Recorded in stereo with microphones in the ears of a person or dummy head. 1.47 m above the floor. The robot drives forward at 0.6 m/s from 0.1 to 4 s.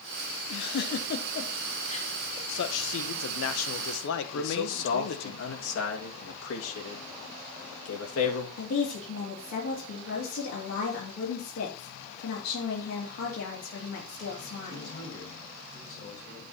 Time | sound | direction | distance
0.5 | a giggle | 70° left (ahead or behind) | 0.8 m
2.5 | a man speaking | 65° left (ahead or behind) | 1.3 m
4.3 | a man speaking | 80° left | 2.5 m
8.6 | a woman speaking | 80° left | 3 m
14.7 | a man speaking | 45° left (ahead or behind) | 5.5 m